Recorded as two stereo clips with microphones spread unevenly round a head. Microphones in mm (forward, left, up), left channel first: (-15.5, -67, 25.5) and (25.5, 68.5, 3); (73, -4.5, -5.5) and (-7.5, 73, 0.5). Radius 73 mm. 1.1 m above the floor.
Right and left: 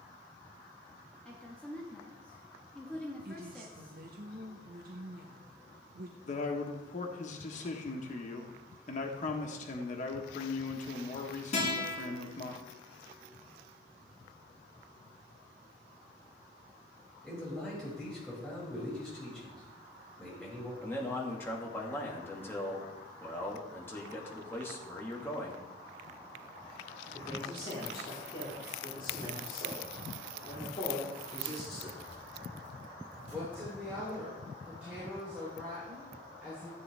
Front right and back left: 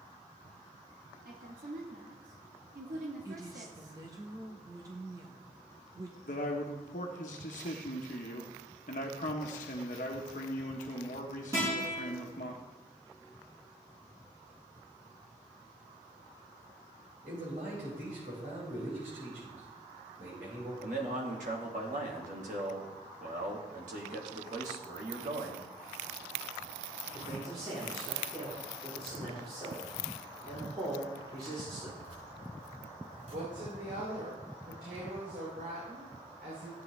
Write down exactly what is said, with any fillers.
Items on the notes, including the first six. It is the literal wooden yoke. That I would report his decision to you, and I promised him that I would bring you into a more reasonable frame of mind. In the light of these profound religious teachings, may anyone... From then on, we travel by land until, well, until you get to the place where you're going. The grains of sand strike together with the cement of soul, and the whole resists it. What's in the other? Potatoes are rotten, as if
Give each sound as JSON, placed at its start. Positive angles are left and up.
{"t": 1.2, "sound": "a woman speaking", "azimuth_deg": 170, "distance_m": 1.5}
{"t": 3.2, "sound": "a woman speaking", "azimuth_deg": 75, "distance_m": 1.0}
{"t": 6.2, "sound": "a man speaking", "azimuth_deg": -65, "distance_m": 1.2}
{"t": 11.5, "sound": "a guitar", "azimuth_deg": -150, "distance_m": 6.5}
{"t": 17.2, "sound": "a man speaking", "azimuth_deg": 165, "distance_m": 6.0}
{"t": 20.8, "sound": "a man speaking", "azimuth_deg": 175, "distance_m": 2.0}
{"t": 27.1, "sound": "a man speaking", "azimuth_deg": -165, "distance_m": 3.5}
{"t": 32.0, "sound": "keys jangling", "azimuth_deg": 120, "distance_m": 6.0}
{"t": 33.3, "sound": "a woman speaking", "azimuth_deg": 155, "distance_m": 3.5}